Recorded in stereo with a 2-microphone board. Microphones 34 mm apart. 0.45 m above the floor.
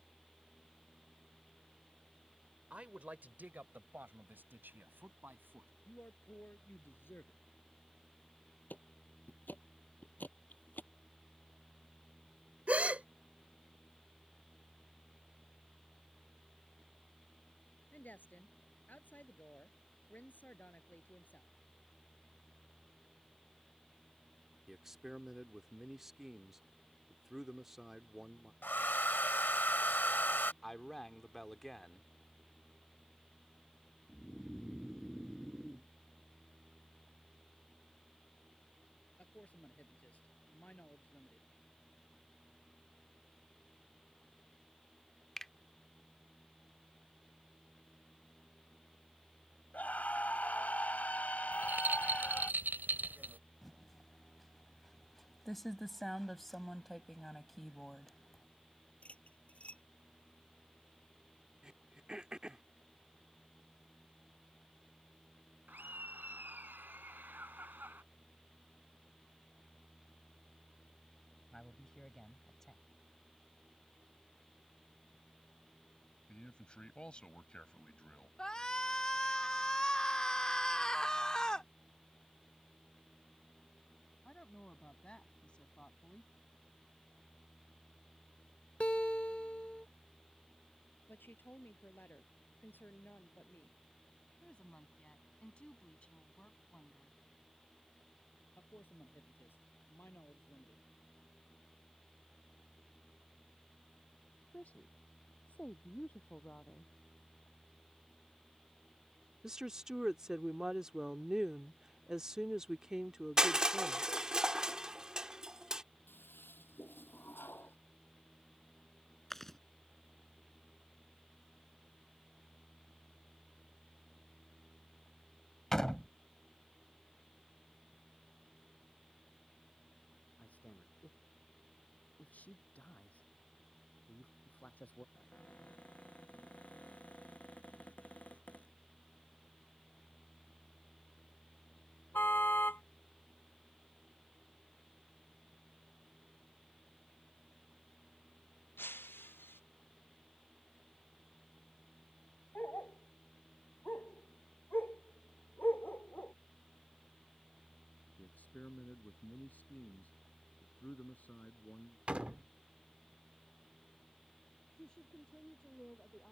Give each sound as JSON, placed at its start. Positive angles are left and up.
{"t": 2.7, "sound": "a man speaking", "side_deg": -35}
{"t": 5.8, "sound": "a man speaking", "side_deg": 80}
{"t": 8.7, "sound": "ticking", "side_deg": 55}
{"t": 12.7, "sound": "a gasp", "side_deg": -45}
{"t": 17.9, "sound": "a woman speaking", "side_deg": 55}
{"t": 24.7, "sound": "a man speaking", "side_deg": -10}
{"t": 28.6, "sound": "a hair dryer", "side_deg": 70}
{"t": 30.6, "sound": "a man speaking", "side_deg": 5}
{"t": 34.1, "sound": "snoring", "side_deg": -10}
{"t": 39.2, "sound": "a man speaking", "side_deg": 40}
{"t": 45.4, "sound": "a finger snap", "side_deg": 15}
{"t": 49.7, "sound": "a scream", "side_deg": 45}
{"t": 51.5, "sound": "a rattle", "side_deg": -60}
{"t": 53.6, "sound": "typing on a keyboard", "side_deg": 5}
{"t": 59.0, "sound": "cutlery clinking", "side_deg": 35}
{"t": 61.6, "sound": "throat clearing", "side_deg": -25}
{"t": 65.7, "sound": "laughter", "side_deg": -65}
{"t": 71.5, "sound": "a man speaking", "side_deg": 15}
{"t": 76.3, "sound": "a man speaking", "side_deg": 30}
{"t": 78.4, "sound": "a shout", "side_deg": 20}
{"t": 84.2, "sound": "a woman speaking", "side_deg": 30}
{"t": 88.8, "sound": "a guitar", "side_deg": 35}
{"t": 91.1, "sound": "a woman speaking", "side_deg": 65}
{"t": 94.4, "sound": "a woman speaking", "side_deg": 35}
{"t": 98.6, "sound": "a man speaking", "side_deg": 75}
{"t": 104.5, "sound": "a woman speaking", "side_deg": 45}
{"t": 109.4, "sound": "a woman speaking", "side_deg": -20}
{"t": 113.4, "sound": "crushing", "side_deg": -20}
{"t": 116.1, "sound": "a toilet flushing", "side_deg": 75}
{"t": 119.3, "sound": "chewing", "side_deg": 10}
{"t": 125.7, "sound": "a door slam", "side_deg": 15}
{"t": 130.4, "sound": "a man speaking", "side_deg": 45}
{"t": 135.2, "sound": "a cupboard door", "side_deg": 45}
{"t": 142.1, "sound": "a car horn", "side_deg": 75}
{"t": 148.8, "sound": "breaking glass", "side_deg": 80}
{"t": 152.6, "sound": "a dog barking", "side_deg": 65}
{"t": 158.2, "sound": "a man speaking", "side_deg": 50}
{"t": 162.1, "sound": "a door slam", "side_deg": -35}
{"t": 164.8, "sound": "a woman speaking", "side_deg": 25}